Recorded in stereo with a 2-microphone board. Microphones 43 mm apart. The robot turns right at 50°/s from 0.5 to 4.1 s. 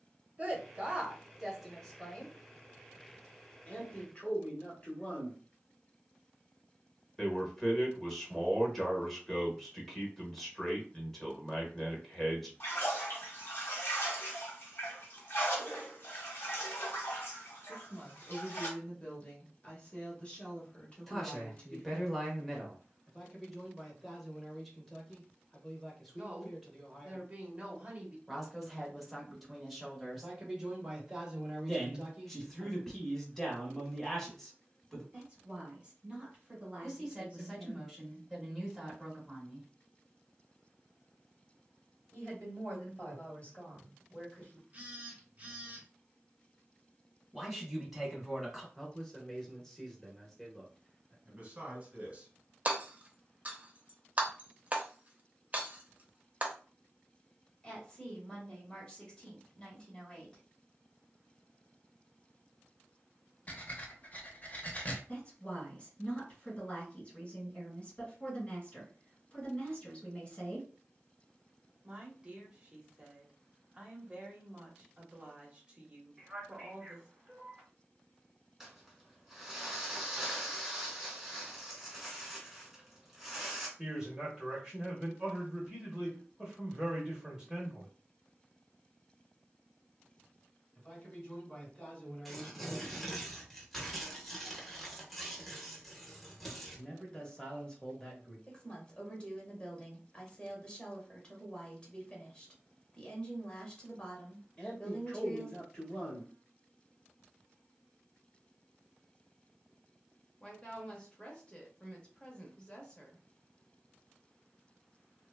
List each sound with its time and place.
0.4 s a woman speaking: 55° right, 1.1 m; by 2.3 s 40° left, 1.1 m
3.7 s a man speaking: 35° left (ahead or behind), 1.1 m; by 5.4 s 30° left (ahead or behind), 1.1 m
7.2 s a man speaking: 5° left (ahead or behind), 0.9 m
12.6 s a splash: 60° left (ahead or behind), 0.8 m
17.7 s a woman speaking: 30° left (ahead or behind), 1.2 m
21.1 s a man speaking: 5° left (ahead or behind), 0.8 m
23.1 s a man speaking: centre (ahead or behind), 0.9 m
26.2 s a woman speaking: 30° right (ahead or behind), 0.9 m
28.3 s a woman speaking: centre (ahead or behind), 0.9 m
30.1 s a man speaking: 10° right (ahead or behind), 1.4 m
31.7 s a man speaking: 10° left (ahead or behind), 1.1 m
35.1 s a woman speaking: 25° right (ahead or behind), 1.2 m
36.8 s a woman speaking: centre (ahead or behind), 1.6 m
42.1 s a woman speaking: 30° left (ahead or behind), 1.6 m
44.7 s a phone buzzing: 35° right (ahead or behind), 0.9 m
47.3 s a man speaking: centre (ahead or behind), 1.1 m
48.8 s a man speaking: 10° left (ahead or behind), 0.8 m
51.2 s a man speaking: 25° right (ahead or behind), 1.7 m
52.6 s hammering: 30° right (ahead or behind), 0.5 m
57.6 s a woman speaking: 20° left (ahead or behind), 1.4 m
63.5 s breathing: 35° left (ahead or behind), 0.5 m
65.1 s a woman speaking: 30° left (ahead or behind), 1.9 m
71.8 s a woman speaking: 20° right (ahead or behind), 1.0 m
76.2 s a man speaking: 10° right (ahead or behind), 1.5 m
78.6 s crumpling: 5° right (ahead or behind), 1.4 m
83.8 s a man speaking: 10° right (ahead or behind), 1.0 m
90.8 s a man speaking: 15° left (ahead or behind), 1.5 m
92.2 s tearing paper: 5° left (ahead or behind), 0.8 m
96.7 s a man speaking: 20° left (ahead or behind), 1.0 m
98.5 s a woman speaking: 25° left (ahead or behind), 1.0 m
104.6 s a man speaking: 20° left (ahead or behind), 1.4 m
110.4 s a woman speaking: 25° left (ahead or behind), 0.9 m